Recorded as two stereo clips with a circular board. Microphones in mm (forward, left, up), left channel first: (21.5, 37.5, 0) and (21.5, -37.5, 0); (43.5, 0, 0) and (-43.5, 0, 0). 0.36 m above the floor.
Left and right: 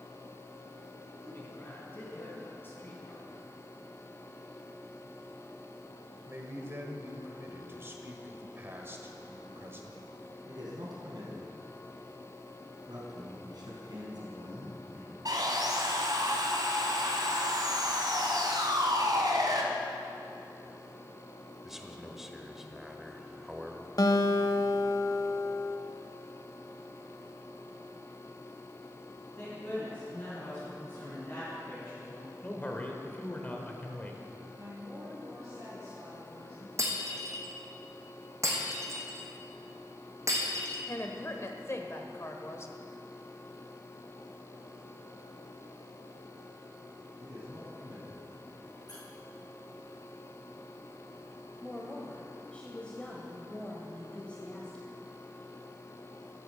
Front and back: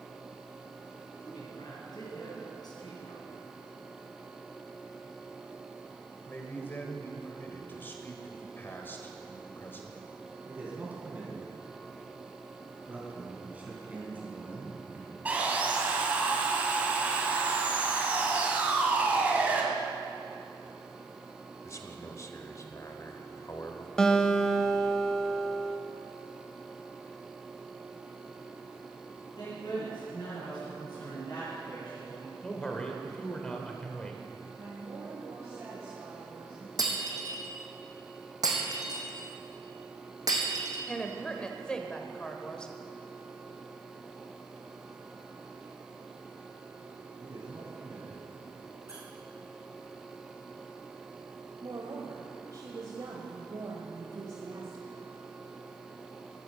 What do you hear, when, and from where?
1.2 s a man speaking: 30° left, 3.5 m
6.3 s a man speaking: 50° right, 1.6 m
10.5 s a man speaking: 110° right, 4 m
15.2 s sawing: 110° right, 1.8 m
21.6 s a man speaking: 10° right, 1.1 m
24.0 s a guitar: 80° left, 0.8 m
29.4 s a woman speaking: 30° left, 4.5 m
32.4 s a man speaking: 65° left, 1.5 m
34.6 s a woman speaking: 135° right, 4 m
36.8 s breaking glass: 140° right, 2 m
40.9 s a woman speaking: 75° left, 1.2 m
47.2 s a man speaking: 150° right, 3 m
48.9 s a squeak: 125° left, 3.5 m
51.6 s a woman speaking: 160° left, 1.3 m